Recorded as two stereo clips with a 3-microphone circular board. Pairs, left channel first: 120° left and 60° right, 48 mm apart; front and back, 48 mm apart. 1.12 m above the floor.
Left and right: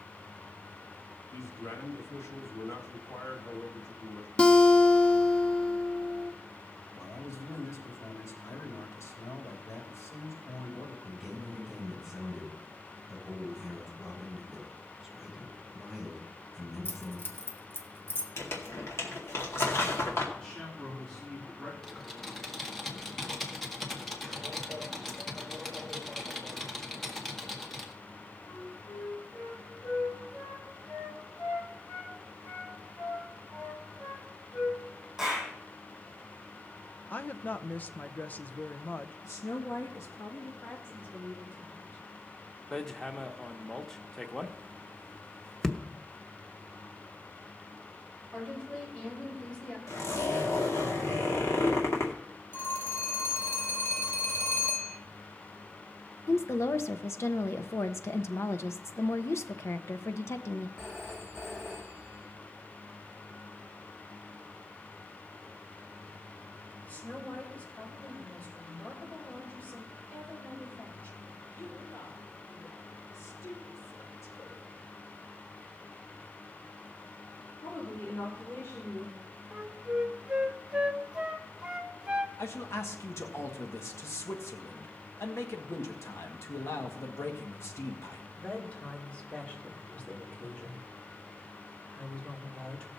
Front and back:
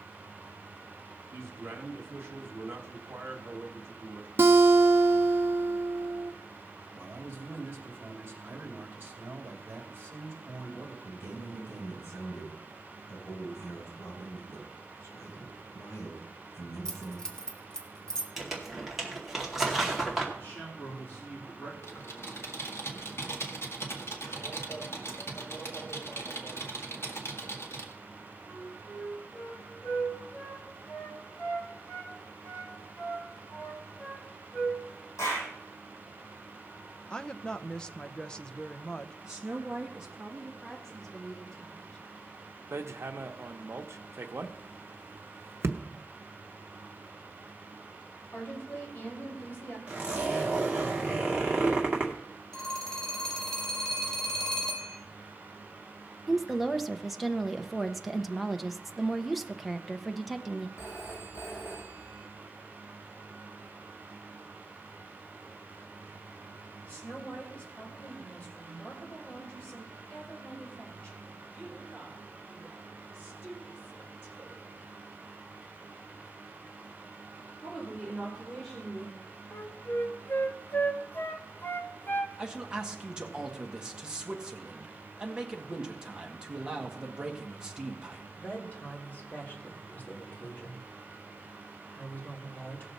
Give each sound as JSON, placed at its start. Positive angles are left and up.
{"t": 1.3, "sound": "a man speaking", "azimuth_deg": 140, "distance_m": 2.0}
{"t": 4.4, "sound": "a guitar", "azimuth_deg": -175, "distance_m": 0.6}
{"t": 7.0, "sound": "a man speaking", "azimuth_deg": 130, "distance_m": 2.5}
{"t": 11.1, "sound": "a man speaking", "azimuth_deg": 30, "distance_m": 7.0}
{"t": 16.9, "sound": "keys jangling", "azimuth_deg": 75, "distance_m": 1.4}
{"t": 18.4, "sound": "crumpling", "azimuth_deg": 95, "distance_m": 2.0}
{"t": 20.4, "sound": "a man speaking", "azimuth_deg": 45, "distance_m": 3.0}
{"t": 21.8, "sound": "typing on a keyboard", "azimuth_deg": 35, "distance_m": 1.7}
{"t": 28.4, "sound": "a flute", "azimuth_deg": 65, "distance_m": 6.5}
{"t": 35.2, "sound": "a clap", "azimuth_deg": 20, "distance_m": 6.5}
{"t": 37.1, "sound": "a woman speaking", "azimuth_deg": 70, "distance_m": 0.6}
{"t": 39.2, "sound": "a woman speaking", "azimuth_deg": 110, "distance_m": 1.7}
{"t": 40.6, "sound": "a woman speaking", "azimuth_deg": 80, "distance_m": 2.0}
{"t": 42.7, "sound": "hammering", "azimuth_deg": -160, "distance_m": 0.7}
{"t": 48.3, "sound": "a woman speaking", "azimuth_deg": 50, "distance_m": 4.5}
{"t": 49.9, "sound": "a zipper", "azimuth_deg": 115, "distance_m": 2.0}
{"t": 52.5, "sound": "a phone ringing", "azimuth_deg": 80, "distance_m": 3.0}
{"t": 56.3, "sound": "a woman speaking", "azimuth_deg": 90, "distance_m": 0.7}
{"t": 60.8, "sound": "a phone ringing", "azimuth_deg": 45, "distance_m": 4.0}
{"t": 66.8, "sound": "a woman speaking", "azimuth_deg": 65, "distance_m": 4.5}
{"t": 71.5, "sound": "a woman speaking", "azimuth_deg": 110, "distance_m": 5.0}
{"t": 77.6, "sound": "a woman speaking", "azimuth_deg": 85, "distance_m": 3.0}
{"t": 79.5, "sound": "a flute", "azimuth_deg": 5, "distance_m": 0.8}
{"t": 82.4, "sound": "a man speaking", "azimuth_deg": 105, "distance_m": 1.6}
{"t": 88.3, "sound": "a woman speaking", "azimuth_deg": 60, "distance_m": 2.5}